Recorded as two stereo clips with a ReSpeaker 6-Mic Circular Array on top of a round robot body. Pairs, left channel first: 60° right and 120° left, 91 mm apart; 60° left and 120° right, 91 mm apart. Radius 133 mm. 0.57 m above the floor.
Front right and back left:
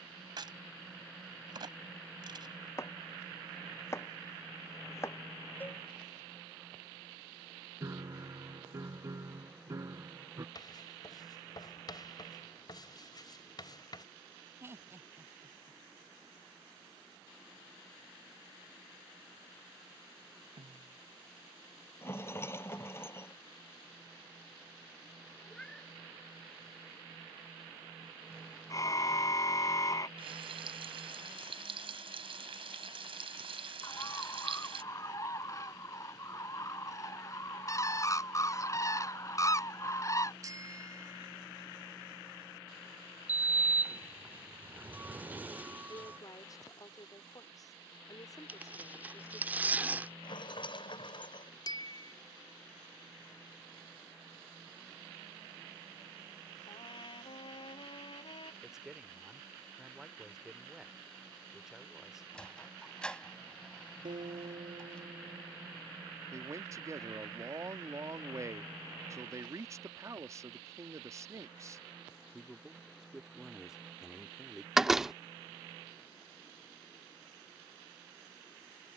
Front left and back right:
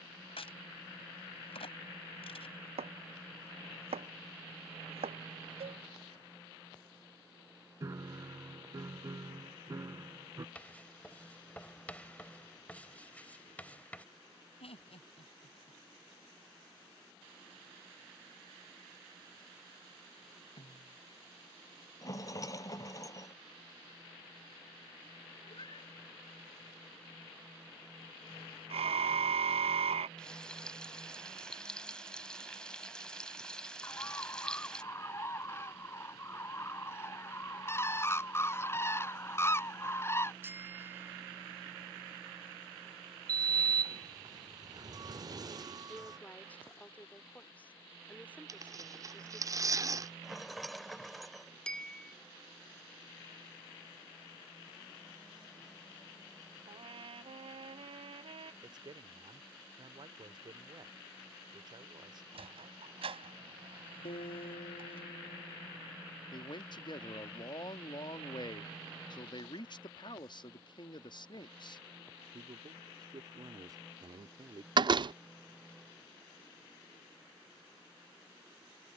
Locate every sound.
0.4 s a crack: 80° left
2.8 s chopping: 125° right
5.6 s a cowbell: 130° right
7.8 s a piano: straight behind
10.6 s writing: 15° right
14.6 s laughter: 55° left
20.6 s a snare drum: 90° left
22.0 s a rattle: 5° left
25.5 s a cat meowing: 20° left
28.7 s a car horn: 115° right
30.2 s frying: 140° left
33.8 s a bird: 5° right
40.4 s a bicycle bell: 170° left
43.3 s a sliding door: 170° right
45.9 s a woman speaking: 15° right
48.5 s tearing paper: 170° right
50.2 s a rattle: 30° right
51.7 s a bell: 20° right
56.7 s a trumpet: 90° right
58.6 s a man speaking: 155° right
62.3 s a sliding door: 140° right
64.0 s a guitar: 80° left
66.3 s a man speaking: 70° left
72.3 s a man speaking: 160° right
74.8 s a door slam: 155° right